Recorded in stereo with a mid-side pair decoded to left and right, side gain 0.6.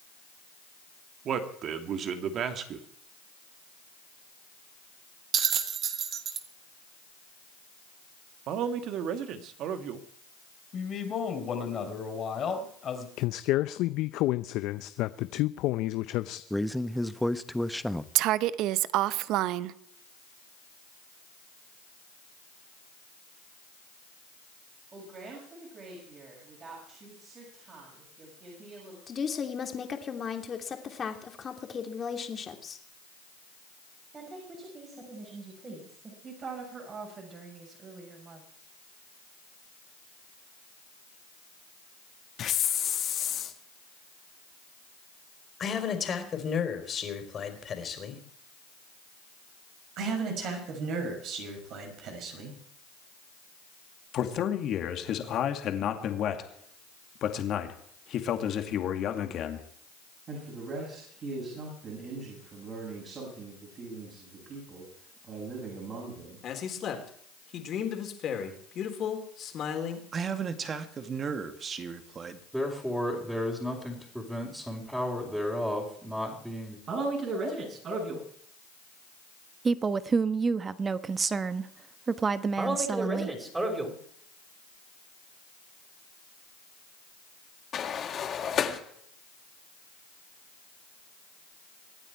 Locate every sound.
1.2 s a man speaking: 50° right, 2.5 m
5.3 s a bell: 50° right, 1.8 m
8.5 s a man speaking: 60° right, 1.7 m
10.7 s a man speaking: 40° left, 4.5 m
13.2 s a man speaking: 65° left, 0.6 m
16.5 s a man speaking: straight ahead, 1.0 m
18.1 s a woman speaking: 65° right, 0.7 m
24.9 s a woman speaking: 40° right, 7 m
29.1 s a woman speaking: 30° left, 3 m
34.1 s a woman speaking: 35° right, 5.5 m
36.2 s a woman speaking: 40° right, 7 m
42.4 s a hiss: 45° left, 1.5 m
45.6 s a man speaking: 35° left, 4 m
50.0 s a man speaking: 65° right, 6 m
54.1 s a man speaking: 50° left, 2.5 m
60.3 s a man speaking: 45° right, 8.5 m
66.4 s a man speaking: 50° left, 4 m
70.1 s a man speaking: 40° right, 2 m
72.5 s a man speaking: 10° right, 4.5 m
76.9 s a man speaking: 50° right, 8.5 m
79.7 s a woman speaking: 30° right, 1.1 m
82.6 s a man speaking: 15° right, 5 m
87.7 s a sliding door: 40° left, 1.9 m